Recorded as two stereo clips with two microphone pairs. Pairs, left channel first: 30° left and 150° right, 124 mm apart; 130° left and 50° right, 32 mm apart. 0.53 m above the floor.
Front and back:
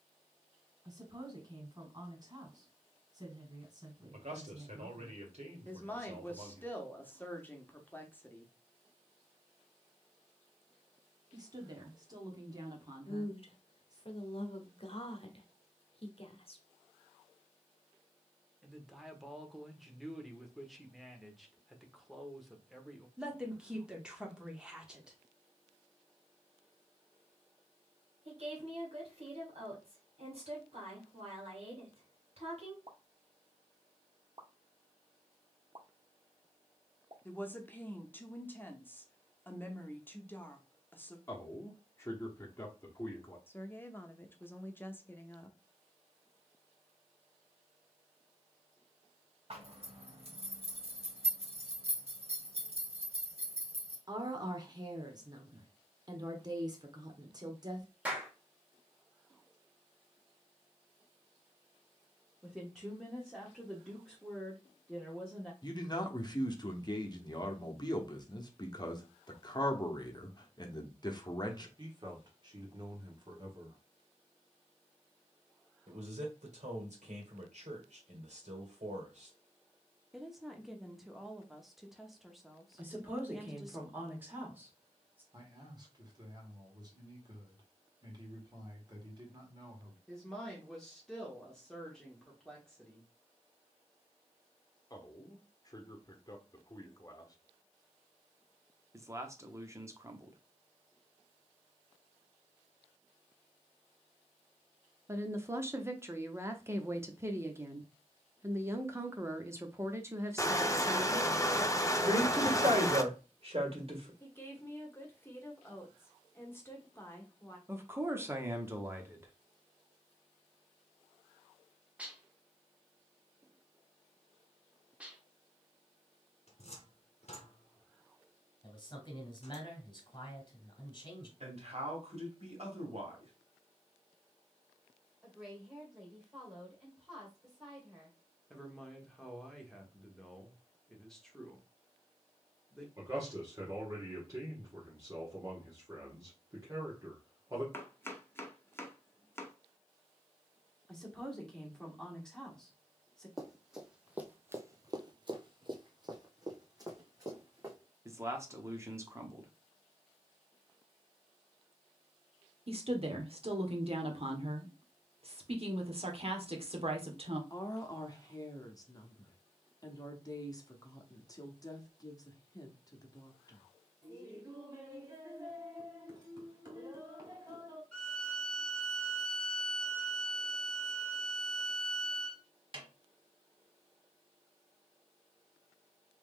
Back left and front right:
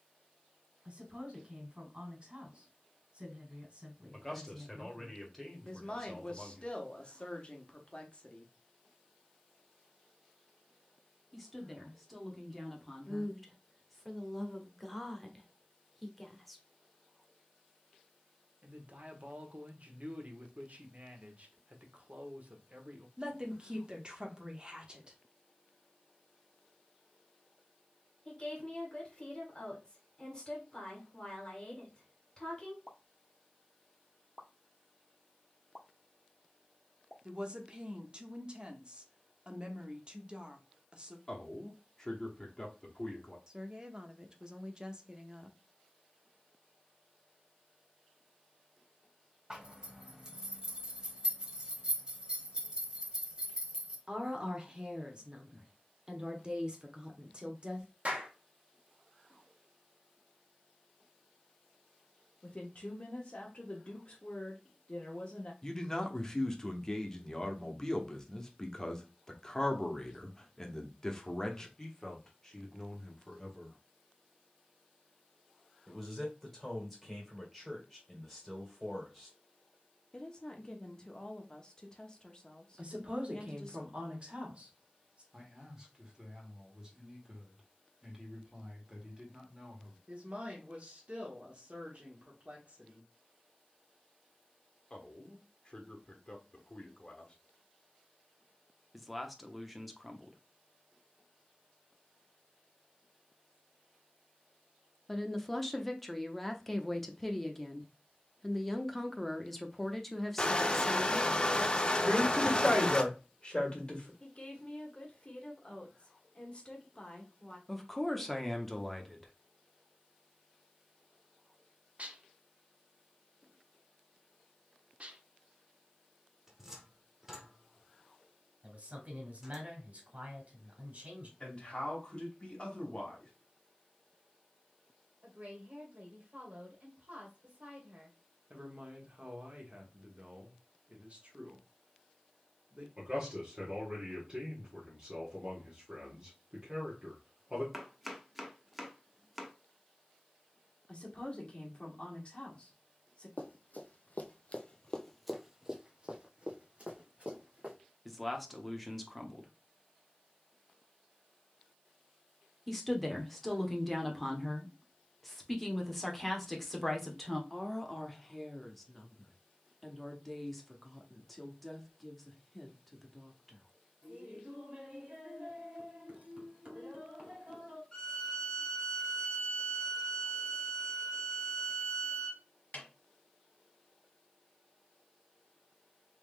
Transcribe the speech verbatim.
I suppose it came from Onyx House, said Henriette simply. Augustus had already obtained His mind was still a surging perplexity. He stood there, still looking down upon her. Moved. For the love of God, he gasped. And the diabolical ingenuity with which he managed, at the close of every... Let them keep their trumpery hatchet. He gave me a good feed of oats and stood by while I ate it, talking. There was a pain too intense, a memory too dark, a sur- Oh, Trigger picked up the Puyakla. Sergei Ivanovich was only just getting up. Are our hairs numbered, and our days forgotten till death? Within two minutes after the Duke's word, dinner was announced. You did not refuse to engage in the automobile business because the carburetor and the differential... She felt she had known him forever. It was as if the tones came from a church in the still forest. It is not given to all of us to test ourselves. I suppose it came from Onyx House. I asked if the animal was any good, and he replied that he did not know him. His mind was still a surging perplexity. Oh, Trigger picked up the Puya glass. His last illusions crumbled. But in the flush of victory, wrath gave way to pity again, and the young conqueror is reported to have said something. Shouted to He gave me a good feed of oats and stood by watching. Of course I am delighted. There was something in his manner, his quiet and unchanging. And how could it be otherwise? A gray-haired lady followed and paused beside her. Never mind how I happen to know. It is true. They... Augustus had already obtained for himself among his friends the character of a... I suppose it came from Onyx House. So... His last illusions crumbled. He stood there, still looking down upon her, speaking with a sarcastic, subrisive tone. Are our hairs numbered, and our days forgotten, till death gives a hint to the doctor?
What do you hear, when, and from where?
0.8 s a woman speaking: 95° right, 2.5 m
4.1 s a man speaking: 145° right, 1.6 m
5.7 s a woman speaking: 95° left, 1.0 m
11.3 s a woman speaking: 135° right, 1.3 m
13.1 s a woman speaking: 40° left, 1.0 m
18.6 s a man speaking: 60° right, 1.0 m
23.2 s a woman speaking: 70° right, 1.2 m
28.2 s a woman speaking: 175° right, 2.5 m
32.9 s a pop: 155° right, 0.8 m
37.2 s a woman speaking: 35° right, 0.8 m
41.3 s a man speaking: 75° left, 1.0 m
43.5 s a woman speaking: 25° right, 0.7 m
49.5 s a zipper: 115° right, 1.3 m
54.1 s a woman speaking: 100° right, 1.1 m
58.0 s a clap: 75° right, 1.6 m
62.4 s a woman speaking: 110° left, 0.9 m
65.6 s a man speaking: 65° left, 0.9 m
71.8 s a man speaking: 160° right, 1.6 m
75.9 s a man speaking: 140° right, 1.8 m
80.1 s a woman speaking: 120° left, 0.9 m
82.8 s a woman speaking: 80° right, 1.8 m
85.3 s a man speaking: 105° right, 1.9 m
90.1 s a woman speaking: 55° right, 1.2 m
94.9 s a man speaking: 80° left, 1.0 m
98.9 s a man speaking: 130° right, 0.8 m
105.1 s a woman speaking: 150° right, 0.7 m
110.4 s crushing: 80° left, 0.5 m
112.0 s a woman speaking: 175° right, 1.9 m
114.2 s a woman speaking: 95° left, 1.3 m
117.7 s a man speaking: 145° right, 0.8 m
122.0 s dishes clattering: 70° right, 0.8 m
126.5 s a cupboard door: 20° left, 0.9 m
128.6 s a man speaking: 15° right, 2.0 m
131.4 s a man speaking: straight behind, 2 m
135.2 s a woman speaking: 70° right, 1.9 m
138.5 s a man speaking: 55° right, 1.3 m
143.0 s a man speaking: 95° right, 1.5 m
147.7 s chopping: 20° left, 0.7 m
150.9 s a woman speaking: 110° left, 1.6 m
153.4 s running footsteps: 120° left, 1.2 m; by 157.8 s 90° right, 1.9 m
158.1 s a man speaking: 135° right, 0.9 m
162.7 s a woman speaking: 140° right, 1.1 m
167.5 s a woman speaking: 45° left, 0.9 m
174.0 s laughter: 90° right, 2.5 m
177.9 s a violin: 100° left, 1.4 m
182.7 s a snare drum: 160° left, 1.2 m